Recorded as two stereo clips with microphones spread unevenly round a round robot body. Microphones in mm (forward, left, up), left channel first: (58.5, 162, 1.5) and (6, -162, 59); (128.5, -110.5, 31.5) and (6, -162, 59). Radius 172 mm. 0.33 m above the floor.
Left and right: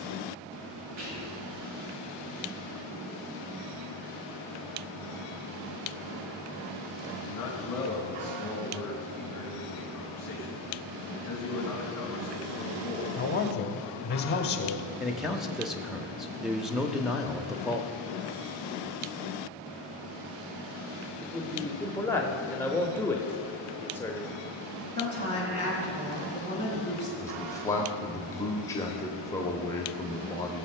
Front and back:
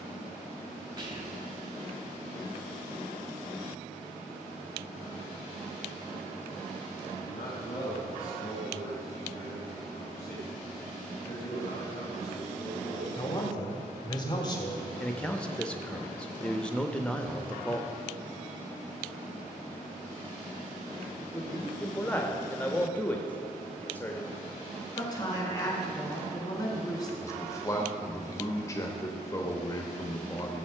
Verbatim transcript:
Not as well as small words easier to stay in conversation. Let's do another conversation with Paul. How are you? Miss House. In accounts of this occurrence, there is no denial of the fault. It would be impolite, and I won't do it, he asserted. Sometime after that, the woman used the flap of the blue jacket fell away from the body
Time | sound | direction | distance
1.0 | whispering | 100° right | 5 m
7.1 | a man speaking | 40° left | 4 m
13.2 | a man speaking | 50° left | 1.5 m
15.0 | a man speaking | 15° left | 0.9 m
21.2 | a man speaking | 35° left | 1.0 m
24.9 | a woman speaking | 40° right | 5 m
27.2 | a man speaking | 25° left | 1.1 m